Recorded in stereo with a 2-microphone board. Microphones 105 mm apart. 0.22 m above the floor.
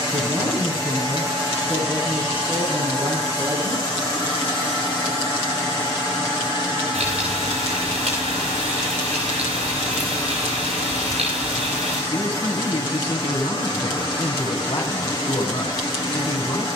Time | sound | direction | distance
0.1 | a man speaking | 35° right (ahead or behind) | 5 m
6.9 | frying | 85° right | 5.5 m
12.1 | a man speaking | 40° left (ahead or behind) | 2.0 m